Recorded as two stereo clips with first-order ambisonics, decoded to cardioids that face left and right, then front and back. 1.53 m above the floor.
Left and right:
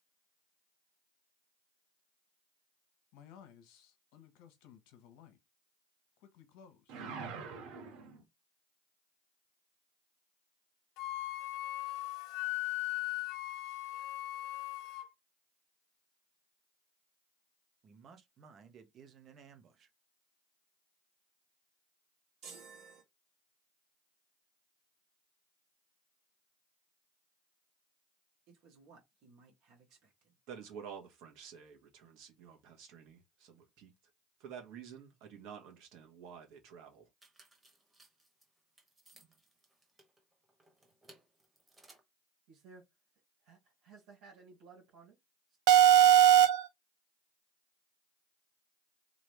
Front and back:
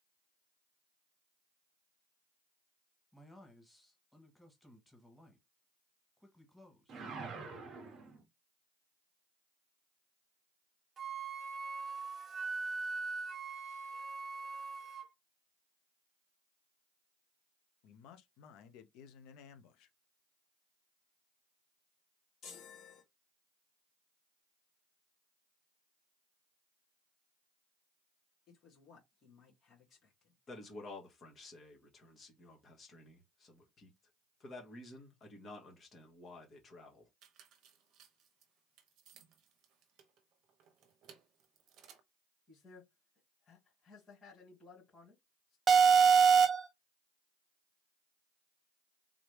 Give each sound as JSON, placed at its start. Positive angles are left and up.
{"t": 3.1, "sound": "a man speaking", "azimuth_deg": 85, "distance_m": 1.3}
{"t": 6.9, "sound": "a whoosh", "azimuth_deg": -120, "distance_m": 1.1}
{"t": 11.0, "sound": "a flute", "azimuth_deg": 115, "distance_m": 0.6}
{"t": 17.8, "sound": "a man speaking", "azimuth_deg": -30, "distance_m": 0.7}
{"t": 22.4, "sound": "a chime", "azimuth_deg": -55, "distance_m": 2.5}
{"t": 28.5, "sound": "a man speaking", "azimuth_deg": -55, "distance_m": 2.0}
{"t": 30.5, "sound": "a man speaking", "azimuth_deg": -65, "distance_m": 1.3}
{"t": 37.2, "sound": "a squeak", "azimuth_deg": -165, "distance_m": 0.8}
{"t": 42.5, "sound": "a man speaking", "azimuth_deg": -70, "distance_m": 2.0}
{"t": 45.7, "sound": "an alarm", "azimuth_deg": -110, "distance_m": 0.5}